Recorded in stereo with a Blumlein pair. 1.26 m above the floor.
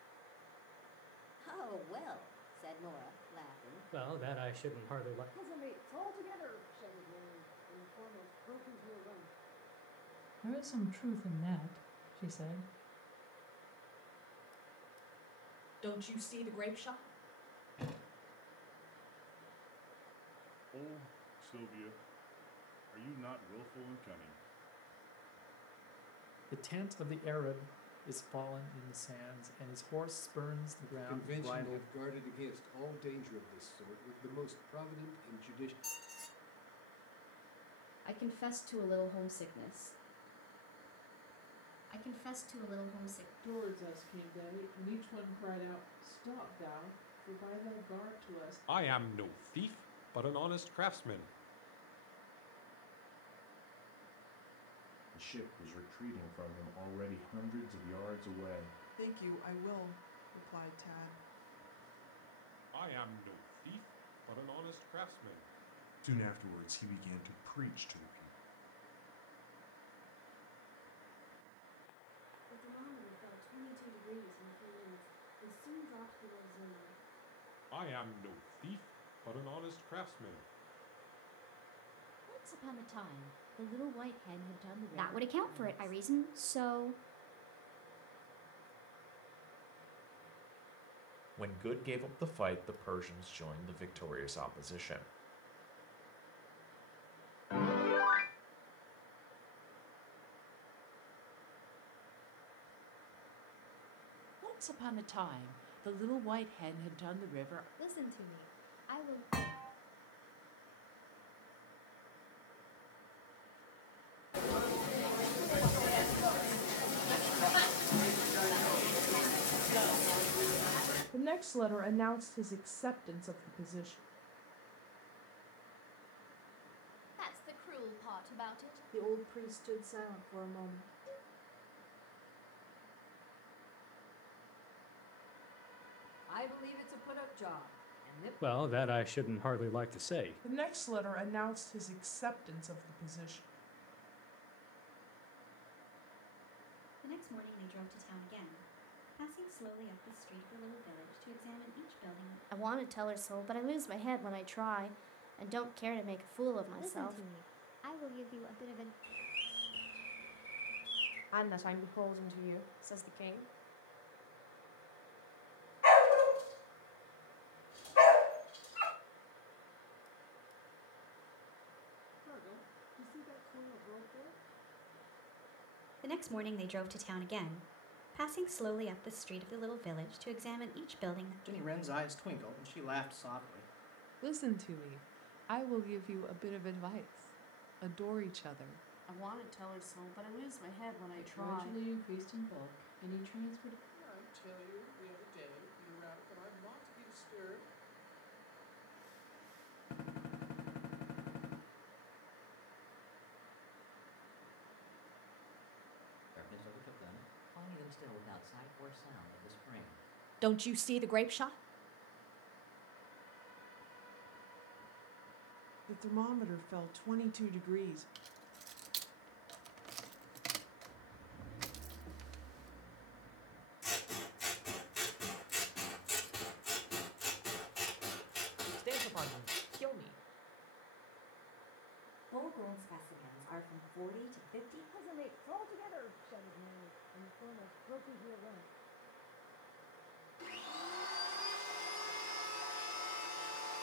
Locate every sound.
1.4 s a woman speaking: 20° left, 1.8 m
3.9 s a man speaking: 40° right, 1.0 m
5.3 s a woman speaking: 40° left, 2.5 m
10.4 s a woman speaking: 5° right, 1.5 m
15.8 s a woman speaking: 25° left, 2 m
17.8 s a thud: 5° left, 1.9 m
20.7 s a man speaking: 10° right, 0.9 m
26.5 s a man speaking: 35° left, 1.1 m
30.8 s a man speaking: 45° left, 1.4 m
35.8 s a squeak: 15° left, 1.4 m
38.0 s a woman speaking: 60° left, 0.6 m
41.9 s a woman speaking: 20° left, 3 m
43.4 s a woman speaking: 60° left, 2 m
48.7 s a man speaking: 55° left, 0.5 m
55.1 s a man speaking: 30° left, 1.4 m
59.0 s a woman speaking: 70° left, 0.5 m
62.7 s a man speaking: 65° right, 0.6 m
66.0 s a man speaking: 65° left, 0.7 m
72.5 s a woman speaking: 50° left, 2.5 m
77.7 s a man speaking: 30° left, 0.9 m
82.3 s a woman speaking: 20° right, 0.8 m
84.9 s a woman speaking: 45° right, 0.7 m
91.4 s a man speaking: 10° right, 1.3 m
97.5 s a piano: 45° left, 0.8 m
104.4 s a woman speaking: 45° right, 0.7 m
107.8 s a woman speaking: 65° left, 0.6 m
109.3 s a thud: 15° left, 2.5 m
114.3 s frying: 55° left, 1.1 m
121.1 s a woman speaking: 5° right, 0.7 m
127.2 s a woman speaking: 45° left, 1.1 m
128.9 s a woman speaking: 35° right, 0.9 m
131.1 s a cowbell: 45° left, 1.8 m
136.3 s a woman speaking: 55° left, 1.3 m
138.4 s a man speaking: 20° left, 0.6 m
140.4 s a woman speaking: 15° right, 1.3 m
147.0 s a woman speaking: 55° left, 2.5 m
152.5 s a woman speaking: 20° right, 0.8 m
156.8 s a woman speaking: 10° left, 0.5 m
159.0 s a bird: 65° left, 3 m
161.3 s a woman speaking: 65° left, 0.6 m
165.8 s a dog barking: 65° left, 2.5 m
172.2 s a man speaking: 45° left, 2 m
176.0 s a woman speaking: 5° right, 1.3 m
181.4 s a man speaking: 30° left, 1.7 m
184.2 s a woman speaking: 35° right, 0.6 m
189.1 s a woman speaking: 10° left, 2 m
191.2 s a woman speaking: 55° left, 2 m
193.8 s a man speaking: 40° left, 2.5 m
199.9 s a gunshot: 45° left, 0.8 m
206.3 s a man speaking: 50° left, 1.8 m
210.4 s a woman speaking: 35° right, 0.6 m
215.9 s a woman speaking: 55° right, 0.5 m
218.2 s keys jangling: 30° right, 0.7 m
223.8 s scissors: 15° left, 1.6 m
228.8 s a man speaking: 30° right, 1.0 m
232.3 s a woman speaking: 70° left, 1.6 m
234.9 s a woman speaking: 40° left, 0.6 m
240.4 s a blender: 60° left, 2 m